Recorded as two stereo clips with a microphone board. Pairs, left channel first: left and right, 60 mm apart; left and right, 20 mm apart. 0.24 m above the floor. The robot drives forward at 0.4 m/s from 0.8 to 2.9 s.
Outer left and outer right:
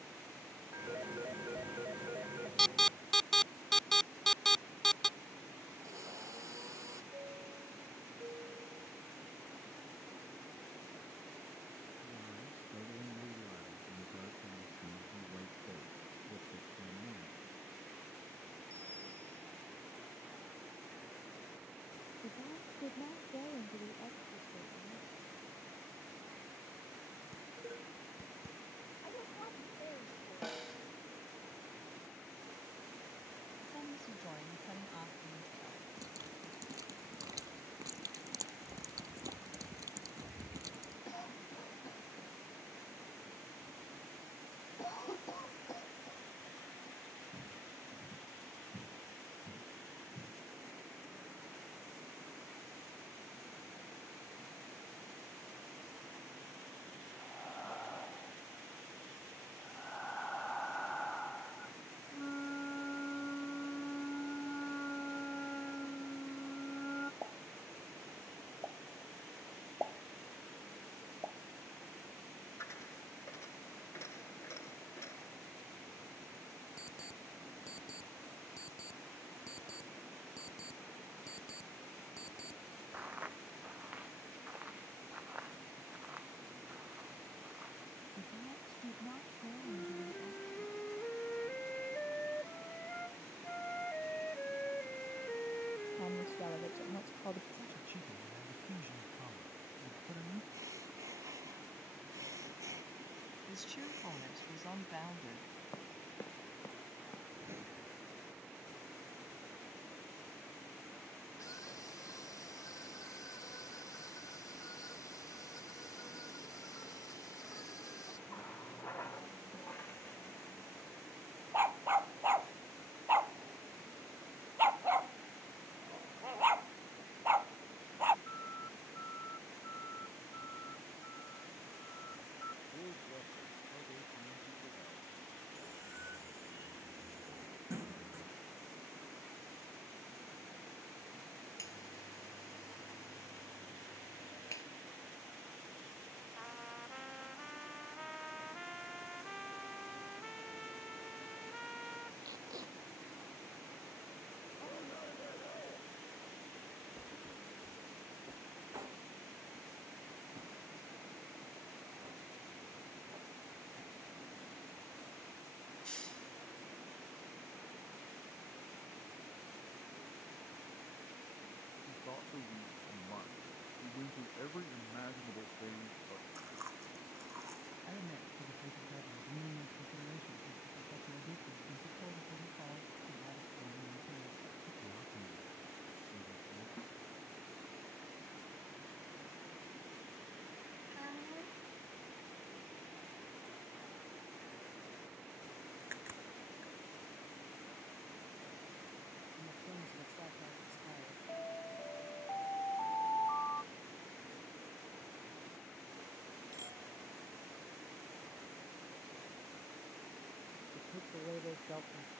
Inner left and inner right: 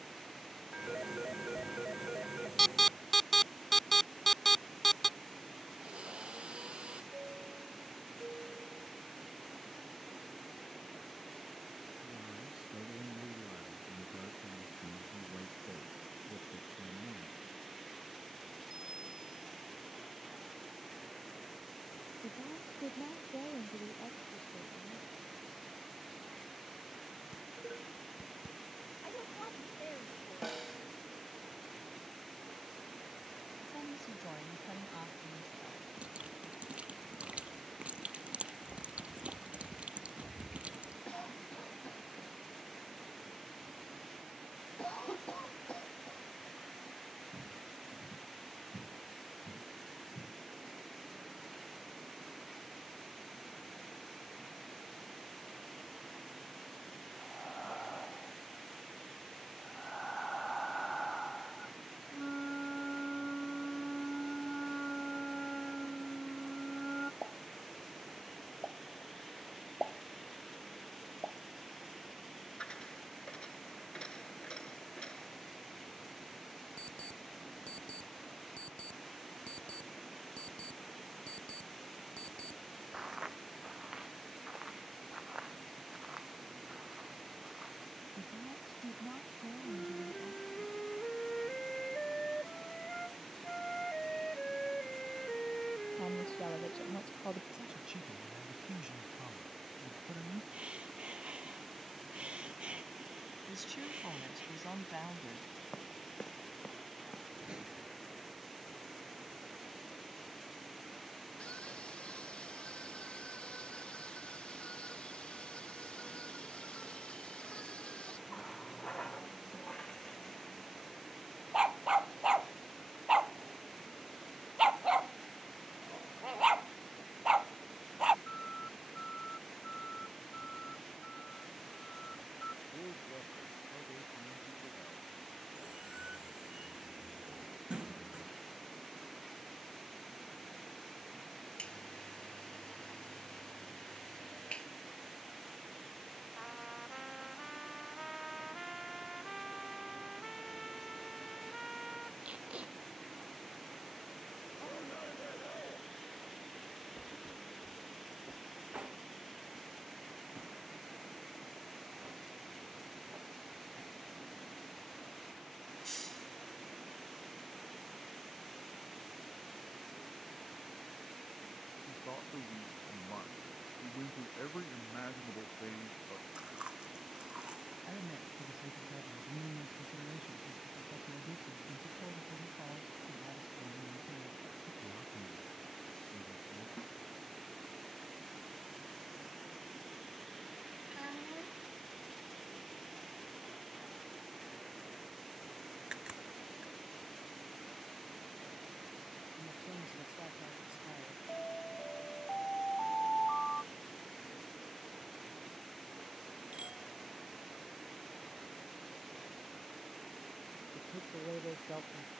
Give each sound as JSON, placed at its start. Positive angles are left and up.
{"t": 0.7, "sound": "a phone ringing", "side_deg": -60}
{"t": 2.6, "sound": "an alarm", "side_deg": 10}
{"t": 5.7, "sound": "a blender", "side_deg": -60}
{"t": 7.1, "sound": "a chime", "side_deg": -65}
{"t": 12.0, "sound": "a man speaking", "side_deg": -35}
{"t": 18.7, "sound": "a bicycle bell", "side_deg": -45}
{"t": 22.2, "sound": "a woman speaking", "side_deg": 55}
{"t": 27.3, "sound": "dishes clattering", "side_deg": -55}
{"t": 29.0, "sound": "a woman speaking", "side_deg": 80}
{"t": 30.4, "sound": "a snare drum", "side_deg": -5}
{"t": 33.6, "sound": "a woman speaking", "side_deg": 10}
{"t": 36.0, "sound": "dripping", "side_deg": -80}
{"t": 41.0, "sound": "a cough", "side_deg": 65}
{"t": 47.3, "sound": "footsteps", "side_deg": -10}
{"t": 57.2, "sound": "breathing", "side_deg": 10}
{"t": 62.1, "sound": "a flute", "side_deg": 20}
{"t": 67.2, "sound": "a pop", "side_deg": -25}
{"t": 72.6, "sound": "a dropped coin", "side_deg": 50}
{"t": 76.8, "sound": "an alarm clock", "side_deg": 70}
{"t": 82.9, "sound": "footsteps", "side_deg": -30}
{"t": 88.2, "sound": "a woman speaking", "side_deg": 10}
{"t": 89.6, "sound": "a flute", "side_deg": 25}
{"t": 96.0, "sound": "a woman speaking", "side_deg": 55}
{"t": 97.5, "sound": "a man speaking", "side_deg": -35}
{"t": 100.5, "sound": "breathing", "side_deg": -65}
{"t": 103.5, "sound": "a woman speaking", "side_deg": -5}
{"t": 105.7, "sound": "running footsteps", "side_deg": 75}
{"t": 107.3, "sound": "a whoosh", "side_deg": -45}
{"t": 111.4, "sound": "a scream", "side_deg": 65}
{"t": 118.3, "sound": "a running tap", "side_deg": 40}
{"t": 121.5, "sound": "a dog barking", "side_deg": -40}
{"t": 128.3, "sound": "a siren", "side_deg": 50}
{"t": 132.7, "sound": "a man speaking", "side_deg": 70}
{"t": 135.6, "sound": "a squeak", "side_deg": -50}
{"t": 141.6, "sound": "a buzzer", "side_deg": 65}
{"t": 146.3, "sound": "a trumpet", "side_deg": -10}
{"t": 152.2, "sound": "tape being pulled", "side_deg": -80}
{"t": 154.6, "sound": "a shout", "side_deg": 65}
{"t": 156.9, "sound": "a thud", "side_deg": -25}
{"t": 158.7, "sound": "cutlery clinking", "side_deg": -85}
{"t": 165.8, "sound": "a hiss", "side_deg": 15}
{"t": 171.9, "sound": "a man speaking", "side_deg": 75}
{"t": 176.3, "sound": "chewing", "side_deg": -50}
{"t": 177.8, "sound": "a man speaking", "side_deg": -40}
{"t": 184.8, "sound": "a man speaking", "side_deg": 55}
{"t": 186.8, "sound": "a snare drum", "side_deg": 30}
{"t": 190.9, "sound": "a child speaking", "side_deg": -50}
{"t": 195.8, "sound": "a crack", "side_deg": -40}
{"t": 199.4, "sound": "a man speaking", "side_deg": -45}
{"t": 201.3, "sound": "an alarm", "side_deg": 50}
{"t": 206.5, "sound": "a clink", "side_deg": -75}
{"t": 210.8, "sound": "a man speaking", "side_deg": -10}